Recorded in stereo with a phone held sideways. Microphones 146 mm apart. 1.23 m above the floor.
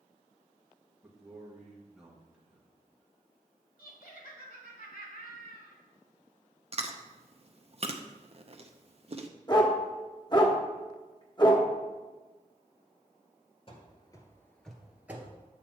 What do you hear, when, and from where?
1.0 s a man speaking: centre (ahead or behind), 1.6 m
3.8 s laughter: 85° left, 2.5 m
6.7 s chewing: 45° right (ahead or behind), 0.7 m
9.5 s a dog barking: 30° left (ahead or behind), 1.3 m
13.7 s running footsteps: 40° left (ahead or behind), 1.5 m; by 15.4 s 20° right (ahead or behind), 1.7 m